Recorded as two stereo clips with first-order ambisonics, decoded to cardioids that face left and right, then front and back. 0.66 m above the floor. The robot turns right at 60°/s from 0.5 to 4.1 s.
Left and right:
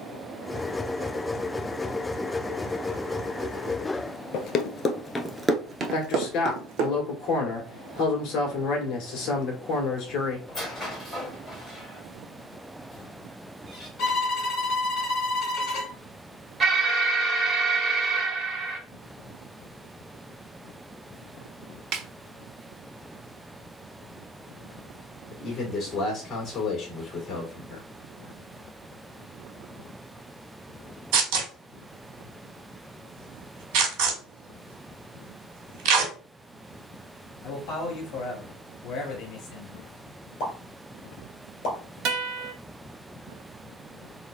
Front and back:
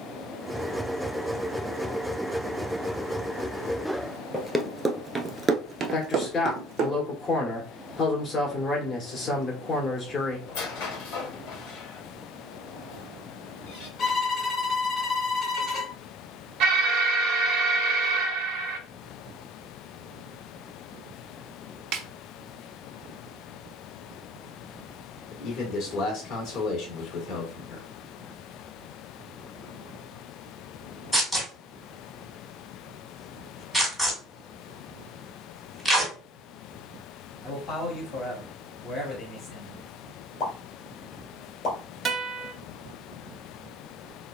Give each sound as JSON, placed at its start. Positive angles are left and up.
{"t": 4.3, "sound": "running footsteps", "azimuth_deg": 80, "distance_m": 0.8}
{"t": 5.9, "sound": "a man speaking", "azimuth_deg": 60, "distance_m": 1.9}
{"t": 10.5, "sound": "a squeak", "azimuth_deg": 10, "distance_m": 1.8}
{"t": 14.0, "sound": "a violin", "azimuth_deg": 55, "distance_m": 1.8}
{"t": 16.6, "sound": "an alarm", "azimuth_deg": -150, "distance_m": 1.0}
{"t": 21.9, "sound": "a snare drum", "azimuth_deg": -135, "distance_m": 0.6}
{"t": 25.3, "sound": "a man speaking", "azimuth_deg": 30, "distance_m": 2.0}
{"t": 31.1, "sound": "tearing paper", "azimuth_deg": -85, "distance_m": 1.7}
{"t": 37.4, "sound": "a man speaking", "azimuth_deg": 60, "distance_m": 2.0}
{"t": 40.4, "sound": "a pop", "azimuth_deg": 60, "distance_m": 2.0}
{"t": 42.0, "sound": "a guitar", "azimuth_deg": -110, "distance_m": 0.7}